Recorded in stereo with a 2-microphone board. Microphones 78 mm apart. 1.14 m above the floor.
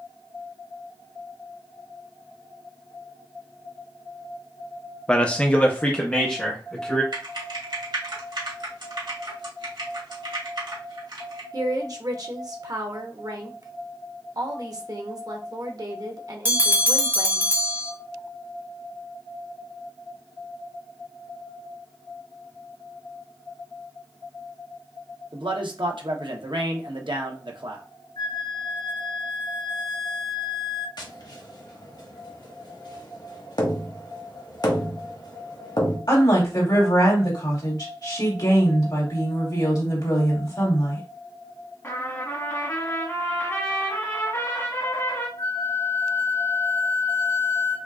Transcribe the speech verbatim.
But a singular freak of nature, a cur- Peerage, riches, power, rank, all these things left Lord David and entered Gwynplaine. The blood is thought to represent the rain, and the down, the cloud. Unlike the river and the cottage, she gained by being revealed in the brilliant sunlight.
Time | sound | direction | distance
5.1 | a man speaking | 10° left (ahead or behind) | 0.6 m
7.1 | typing on a keyboard | 70° right (ahead or behind) | 2 m
11.5 | a woman speaking | 50° right (ahead or behind) | 0.9 m
16.4 | a bell | 25° right (ahead or behind) | 0.8 m
25.3 | a man speaking | 80° right | 0.9 m
28.2 | a flute | 60° left (ahead or behind) | 0.6 m
31.0 | tapping | 65° left (ahead or behind) | 1.0 m
36.1 | a woman speaking | 55° left (ahead or behind) | 2 m
41.8 | a trumpet | 30° left (ahead or behind) | 1.8 m
45.4 | a flute | 80° left | 1.8 m